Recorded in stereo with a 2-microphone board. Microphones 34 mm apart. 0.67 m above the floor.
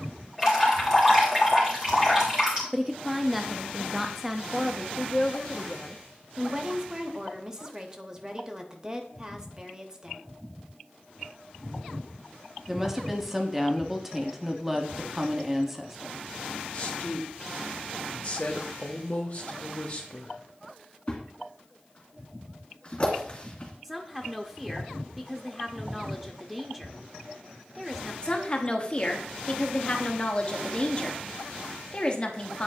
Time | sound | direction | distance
0.4 | dripping | 15° right (ahead or behind) | 3 m
2.7 | a woman speaking | 5° right (ahead or behind) | 0.5 m
5.0 | a woman speaking | 20° left (ahead or behind) | 0.6 m
6.4 | a woman speaking | 20° right (ahead or behind) | 0.8 m
12.7 | a woman speaking | 5° right (ahead or behind) | 0.9 m
16.7 | a woman speaking | 40° left (ahead or behind) | 0.7 m
21.1 | a thud | 25° left (ahead or behind) | 2.0 m
23.8 | a woman speaking | 5° right (ahead or behind) | 0.6 m
28.2 | a woman speaking | 30° left (ahead or behind) | 0.9 m